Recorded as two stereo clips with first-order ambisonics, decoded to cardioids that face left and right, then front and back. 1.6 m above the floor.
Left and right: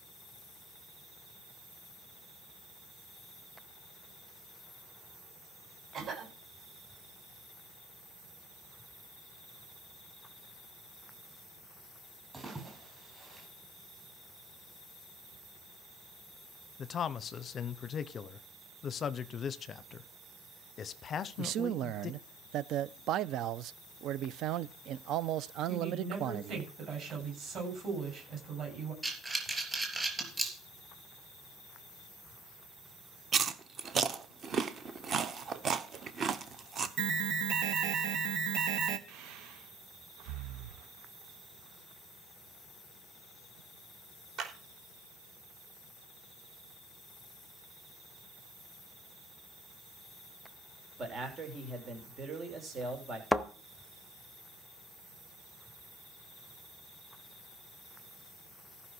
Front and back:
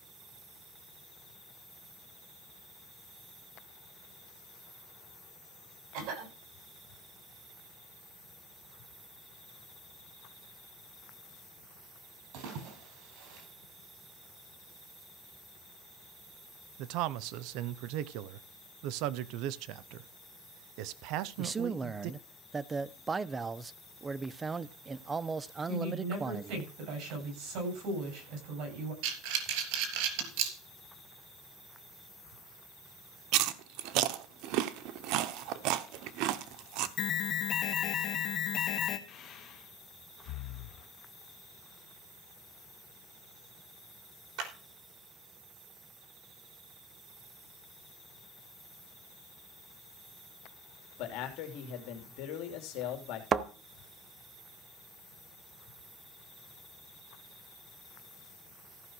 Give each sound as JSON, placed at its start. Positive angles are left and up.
{"t": 5.9, "sound": "a cough", "azimuth_deg": -150, "distance_m": 7.5}
{"t": 12.3, "sound": "a splash", "azimuth_deg": -170, "distance_m": 4.0}
{"t": 16.8, "sound": "a man speaking", "azimuth_deg": 155, "distance_m": 0.8}
{"t": 21.4, "sound": "a man speaking", "azimuth_deg": -110, "distance_m": 0.6}
{"t": 25.7, "sound": "a woman speaking", "azimuth_deg": -145, "distance_m": 8.5}
{"t": 29.0, "sound": "breathing", "azimuth_deg": -170, "distance_m": 3.0}
{"t": 33.3, "sound": "chewing", "azimuth_deg": -155, "distance_m": 1.0}
{"t": 37.0, "sound": "an alarm", "azimuth_deg": -55, "distance_m": 1.5}
{"t": 39.1, "sound": "breathing", "azimuth_deg": -55, "distance_m": 0.8}
{"t": 44.4, "sound": "a clap", "azimuth_deg": -145, "distance_m": 3.5}
{"t": 51.0, "sound": "a man speaking", "azimuth_deg": -25, "distance_m": 3.0}
{"t": 53.3, "sound": "a thud", "azimuth_deg": 175, "distance_m": 1.1}